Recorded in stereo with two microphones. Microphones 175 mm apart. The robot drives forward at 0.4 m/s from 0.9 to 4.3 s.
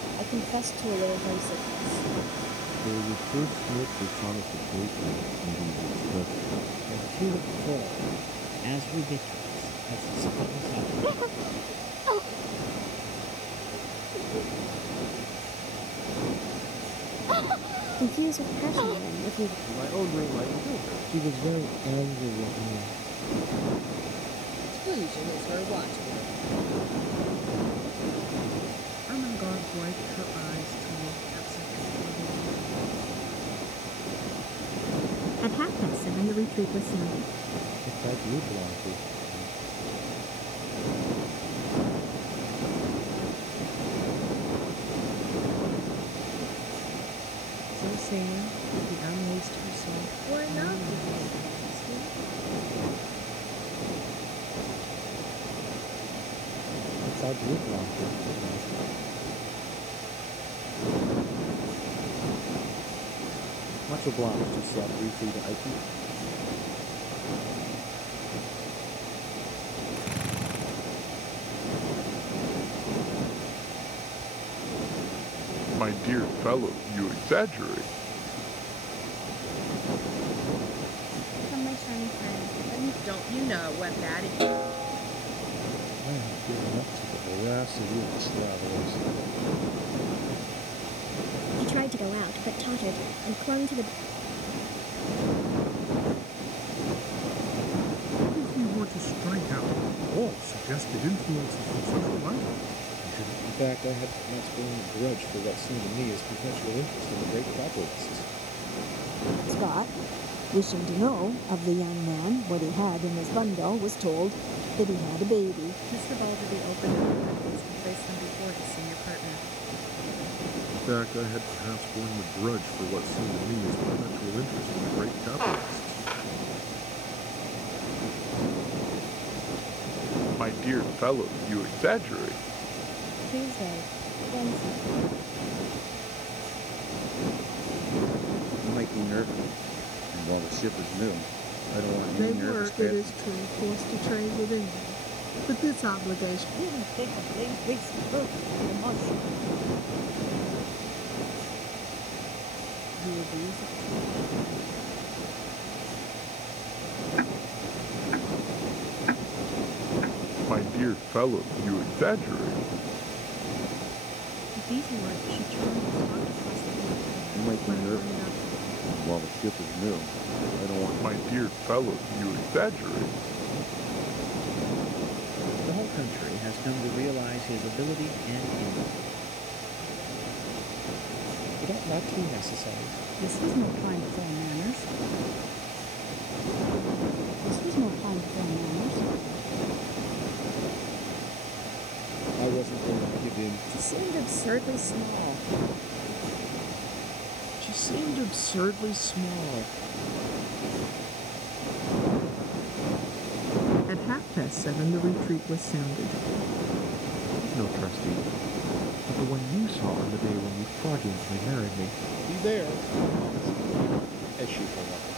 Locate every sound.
0.2 s a woman speaking: 40° right (ahead or behind); by 2.1 s 45° right (ahead or behind)
2.8 s a man speaking: 15° right (ahead or behind)
6.9 s a man speaking: 45° right (ahead or behind)
11.0 s a gasp: 30° right (ahead or behind)
18.0 s a woman speaking: 20° left (ahead or behind)
19.6 s a man speaking: 5° left (ahead or behind)
21.1 s a man speaking: 35° right (ahead or behind)
24.7 s a woman speaking: 30° right (ahead or behind)
29.1 s a woman speaking: 20° right (ahead or behind)
35.4 s a woman speaking: 10° left (ahead or behind)
37.9 s a man speaking: 45° right (ahead or behind)
47.8 s a woman speaking: 65° right (ahead or behind)
50.3 s a woman speaking: 80° right
57.0 s a man speaking: 20° right (ahead or behind)
63.9 s a man speaking: 15° left (ahead or behind)
70.0 s a drill: 5° right (ahead or behind)
75.8 s a man speaking: 5° right (ahead or behind)
81.5 s a woman speaking: 20° left (ahead or behind)
83.0 s a woman speaking: 5° right (ahead or behind)
84.4 s a snare drum: 35° right (ahead or behind)
86.0 s a man speaking: 65° right (ahead or behind)
91.6 s a woman speaking: 40° right (ahead or behind)
98.3 s a man speaking: 15° right (ahead or behind)
103.5 s a man speaking: 50° left (ahead or behind)
109.5 s a woman speaking: 35° right (ahead or behind)
115.9 s a woman speaking: 80° right
120.7 s a man speaking: 15° right (ahead or behind)
125.4 s a squeak: 5° left (ahead or behind)
130.4 s a man speaking: 5° left (ahead or behind)
133.3 s a woman speaking: 15° left (ahead or behind)
138.6 s a man speaking: 75° right (ahead or behind)
142.2 s a woman speaking: 25° left (ahead or behind)
146.6 s a man speaking: 35° right (ahead or behind)
153.0 s a woman speaking: 55° right (ahead or behind)
157.2 s ticking: 75° right (ahead or behind)
160.5 s a man speaking: 5° right (ahead or behind)
164.6 s a woman speaking: 5° right (ahead or behind)
167.3 s a man speaking: 15° left (ahead or behind)
171.0 s a man speaking: 10° right (ahead or behind)
175.7 s a man speaking: 65° right (ahead or behind)
181.6 s a man speaking: 55° right (ahead or behind)
183.2 s a woman speaking: 65° right (ahead or behind)
187.4 s a woman speaking: 40° right (ahead or behind)
192.4 s a man speaking: 45° left (ahead or behind)
193.7 s a woman speaking: 75° right (ahead or behind)
197.6 s a woman speaking: 30° left (ahead or behind)
203.9 s a woman speaking: 15° left (ahead or behind)
207.4 s a man speaking: 10° right (ahead or behind)
212.1 s a man speaking: 5° left (ahead or behind)